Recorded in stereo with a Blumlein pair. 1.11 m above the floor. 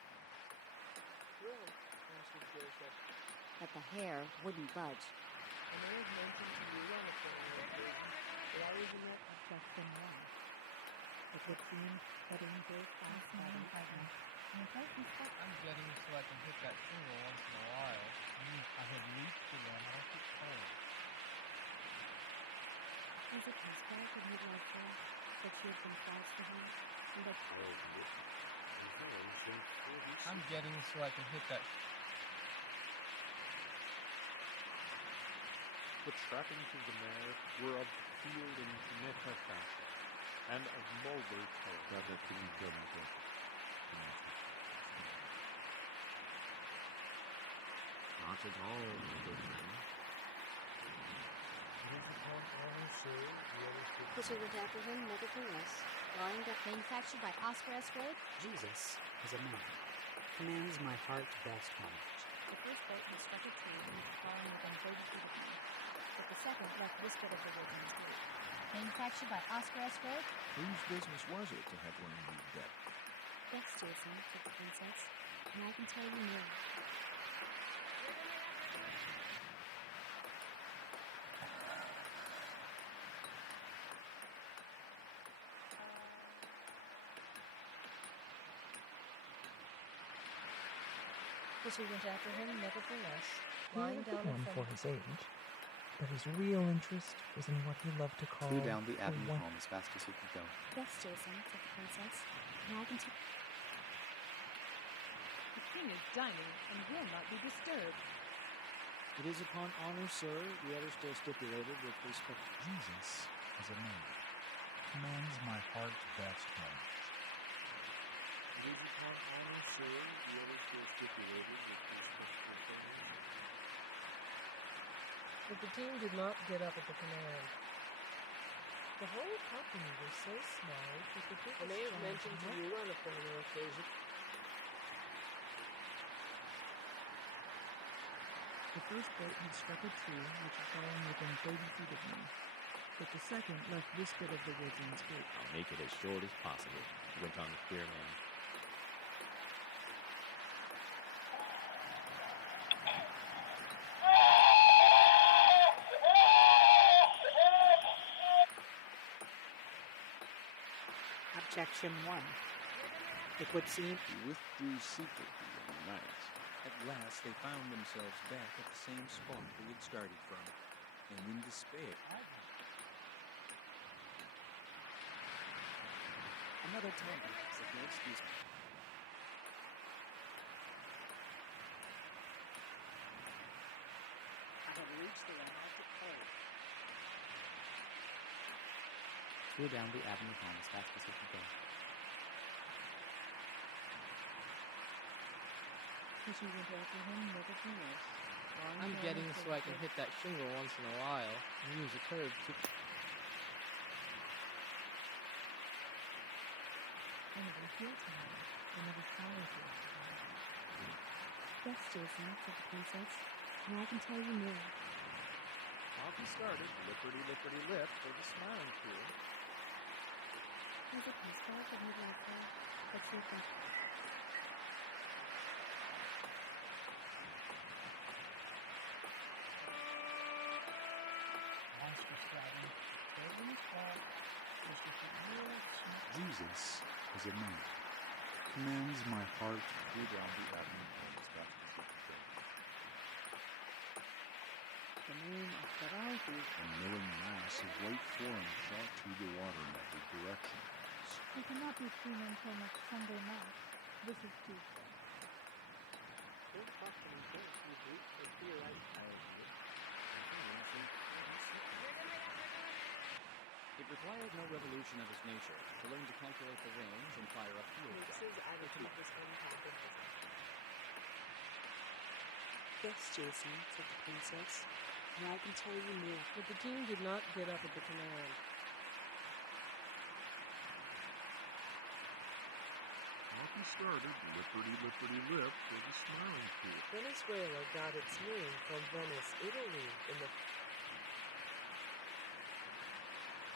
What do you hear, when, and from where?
1.4 s a woman speaking: 20° right
3.6 s a woman speaking: 10° right
5.7 s a woman speaking: 70° left
9.3 s a man speaking: 65° right
13.1 s a woman speaking: 60° right
15.4 s a man speaking: 50° right
18.8 s a man speaking: 50° left
23.3 s a woman speaking: 65° right
27.5 s a man speaking: 65° left
30.2 s a man speaking: 5° right
36.0 s a man speaking: 40° left
41.9 s a man speaking: 50° right
48.2 s a man speaking: 25° right
51.8 s a man speaking: 65° left
54.2 s a woman speaking: 5° left
56.6 s a woman speaking: 30° right
58.4 s a man speaking: 40° right
62.5 s a woman speaking: 65° right
68.7 s a woman speaking: 20° left
70.6 s a man speaking: 20° left
73.5 s a woman speaking: 55° right
81.4 s breathing: 45° right
85.8 s a piano: 65° left
91.6 s a woman speaking: 20° right
93.8 s a woman speaking: 10° left
98.4 s a man speaking: 5° right
100.8 s a woman speaking: 5° right
105.6 s a woman speaking: 55° left
109.2 s a man speaking: 10° right
112.6 s a man speaking: straight ahead
118.6 s a man speaking: 70° right
125.5 s a woman speaking: 20° right
129.0 s a woman speaking: 20° left
131.6 s a woman speaking: 5° left
138.8 s a woman speaking: 45° right
145.3 s a man speaking: 15° left
151.3 s a baby crying: 55° left
161.3 s a man speaking: 10° right
164.1 s a man speaking: 15° left
166.6 s a man speaking: 25° left
172.1 s a man speaking: 65° right
176.6 s a man speaking: 45° left
184.7 s a man speaking: 60° left
189.5 s a man speaking: 45° left
196.3 s a woman speaking: 40° right
198.8 s a man speaking: 10° right
202.6 s breaking glass: 55° right
207.3 s a woman speaking: 50° right
211.7 s a woman speaking: 35° right
216.0 s a man speaking: 55° left
220.9 s a woman speaking: 65° left
223.5 s a clink: 65° right
229.6 s a violin: 50° left
231.7 s a man speaking: 60° right
236.1 s a man speaking: 15° right
239.8 s a man speaking: 55° right
245.1 s a woman speaking: 5° right
246.6 s a man speaking: straight ahead
251.3 s a woman speaking: 30° right
256.5 s a man speaking: 60° right
259.0 s a man speaking: 65° left
263.8 s a man speaking: 30° right
267.9 s a woman speaking: 55° left
272.8 s a woman speaking: 35° left
276.4 s a woman speaking: straight ahead
283.3 s a man speaking: 65° right
286.9 s a woman speaking: 10° right